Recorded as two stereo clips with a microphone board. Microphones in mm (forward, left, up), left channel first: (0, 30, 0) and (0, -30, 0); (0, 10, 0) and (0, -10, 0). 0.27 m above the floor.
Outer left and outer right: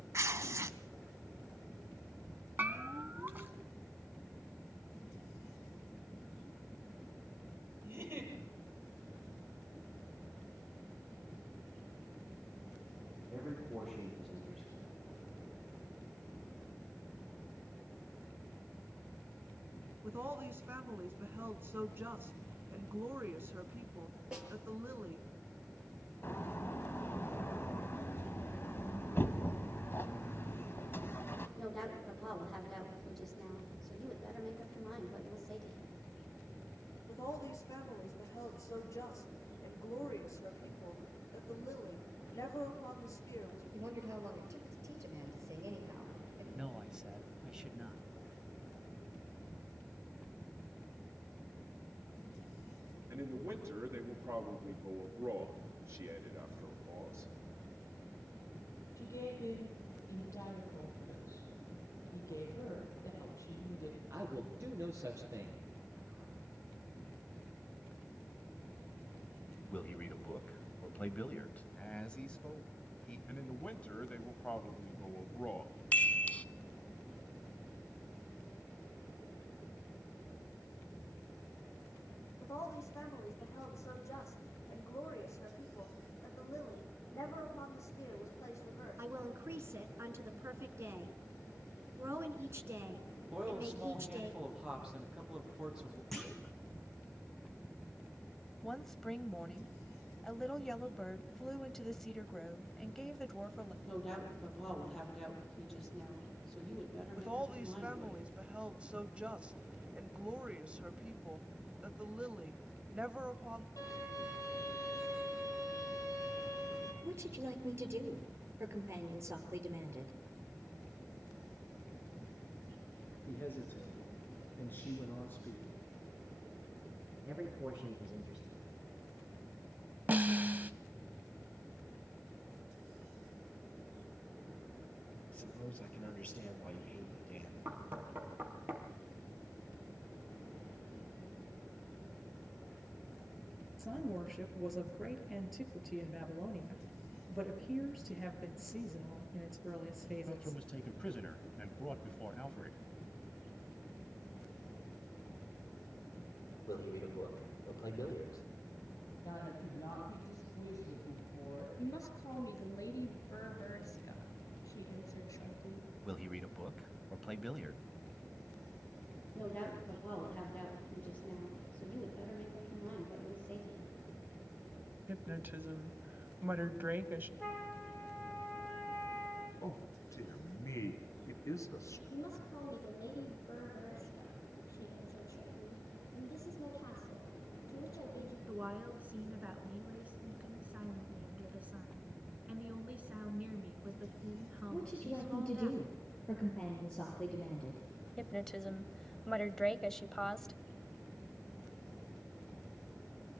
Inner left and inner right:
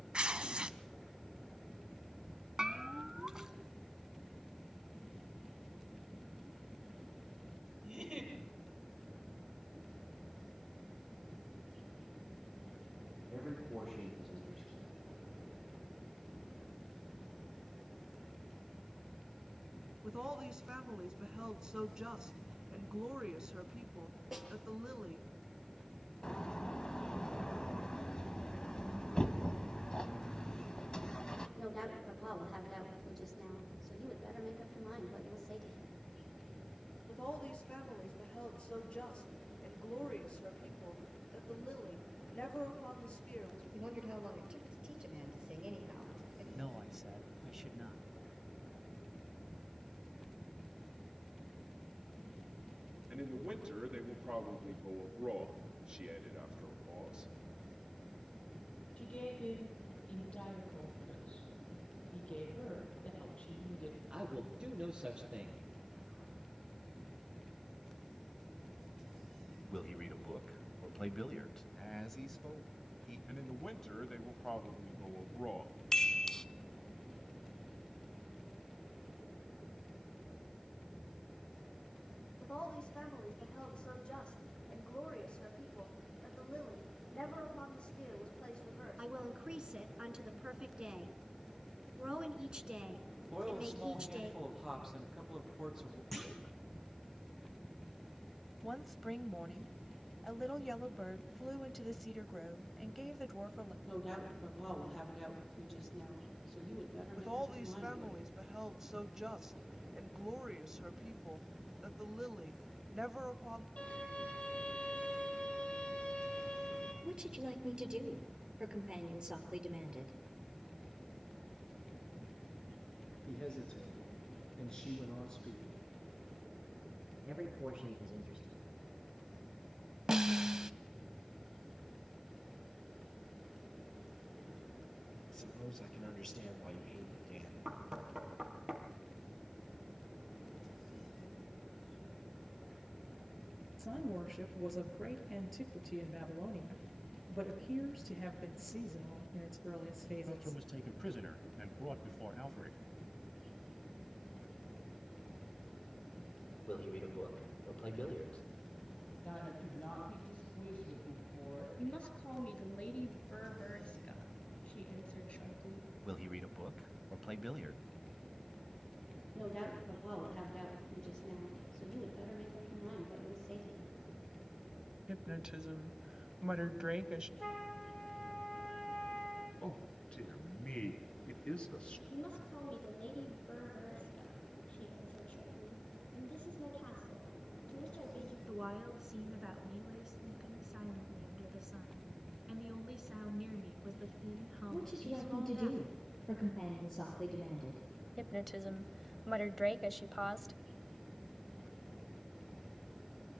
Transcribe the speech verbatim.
Every portion is interesting. With all these families beheld so just and glorious her people, that the lily no doubt Papa will have it out with me just now, so you had better make up your mind what you'll say to him. With all these families beheld so just and glorious her people, that the lily never upon the spear. You wondered how long it took to teach a man to sing anyhow. No, I said, I should not. And in the winter, they will probably go abroad, she added after a pause. She gave him indirect orders. He gave her the help she needed. I will do no such thing. Will he read a book or play billiards? As he spoke. He... And in the winter, they will probably go abroad. With all these families beheld so just and glorious her people, that the lily never upon the spear was placed with her. I will increase it unto the perfect day. Grow in each day. Boil a small handful of hops and a couple of quarts of water. One spring morning, a little yellow bird flew into the cedar grove and gave the dwarf a look. No doubt Papa will have it out with me just now, so you had better. With all these families beheld so just and glorious her people, that the lily never upon... What should you like me to do? Her companion softly demanded. He hesitated, and she went on speaking. Every portion is interesting. I suppose I can understand why you hate me, Dan. Sun worship was of great antiquity in Babylonia, but appears to have been seasonal in its earliest phases. Bertram was taken prisoner and brought before Alfred. Will he read a book or play billiards? That could not be displeased with him for it. You must call me the Lady Berberisca, she answered sharply. Will he read a book or play billiards? No doubt Papa will have it out with me just now, so you had better make up your mind what you'll say to him. Hypnotism, muttered Drake as she... Oh, dear me, it is the... You must call me the Lady Berberisca, she answered sharply. And this is my passport, to which I bid you... The wild scene about me lay sleeping silently under the sun, and the only sound near me was the thin hum. What should you like me to do? Her companion softly demanded. Hypnotism, muttered Drake as she paused.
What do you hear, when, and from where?
0.1 s tearing paper: 55° right (ahead or behind), 1.0 m
2.6 s a bell: 35° right (ahead or behind), 2 m
7.8 s a giggle: 40° right (ahead or behind), 7.5 m
13.3 s a man speaking: centre (ahead or behind), 8.5 m
20.0 s a woman speaking: 40° right (ahead or behind), 2.5 m
24.3 s a snare drum: 15° right (ahead or behind), 6.5 m
26.2 s a door slam: 45° left (ahead or behind), 1.5 m
31.6 s a woman speaking: 5° left (ahead or behind), 10 m
37.1 s a woman speaking: 60° left (ahead or behind), 5.5 m
43.7 s a woman speaking: 50° right (ahead or behind), 5 m
46.5 s a man speaking: 10° right (ahead or behind), 1.4 m
53.1 s a man speaking: 45° right (ahead or behind), 4.5 m
59.0 s a woman speaking: 60° left (ahead or behind), 9 m
64.1 s a man speaking: 40° right (ahead or behind), 4 m
69.7 s a man speaking: 30° left (ahead or behind), 1.7 m
71.7 s a man speaking: 15° left (ahead or behind), 1.2 m
73.3 s a man speaking: 25° left (ahead or behind), 1.3 m
75.9 s a chime: 25° left (ahead or behind), 0.6 m
82.4 s a woman speaking: 55° left (ahead or behind), 9.5 m
89.0 s a woman speaking: 45° right (ahead or behind), 3 m
93.3 s a man speaking: 15° right (ahead or behind), 9 m
96.1 s a clunk: 5° left (ahead or behind), 3 m
98.6 s a woman speaking: 5° left (ahead or behind), 1.4 m
103.8 s a woman speaking: 5° left (ahead or behind), 9.5 m
107.2 s a woman speaking: 20° right (ahead or behind), 1.1 m
113.8 s a violin: 75° left (ahead or behind), 7.5 m
117.0 s a woman speaking: 45° right (ahead or behind), 5.5 m
123.3 s a man speaking: 35° left (ahead or behind), 3.5 m
127.2 s a man speaking: 20° right (ahead or behind), 4.5 m
130.1 s a snare drum: 30° right (ahead or behind), 1.0 m
135.3 s a man speaking: 25° left (ahead or behind), 5.5 m
137.7 s knocking: 35° right (ahead or behind), 4.5 m
143.8 s a woman speaking: centre (ahead or behind), 5 m
150.3 s a man speaking: 20° left (ahead or behind), 1.5 m
156.7 s a man speaking: 75° left (ahead or behind), 9 m
159.2 s a woman speaking: 80° left, 8 m
161.8 s a woman speaking: 75° left (ahead or behind), 5 m
166.0 s a man speaking: centre (ahead or behind), 1.2 m
169.3 s a woman speaking: 25° left (ahead or behind), 7 m
175.1 s a woman speaking: 35° right (ahead or behind), 1.6 m
177.4 s a flute: 10° left (ahead or behind), 6 m
179.6 s a man speaking: 65° left (ahead or behind), 3.5 m
182.1 s a woman speaking: 80° left, 9 m
188.5 s a woman speaking: 25° right (ahead or behind), 3.5 m
194.7 s a woman speaking: 20° left (ahead or behind), 5 m
198.2 s a woman speaking: 10° left (ahead or behind), 0.9 m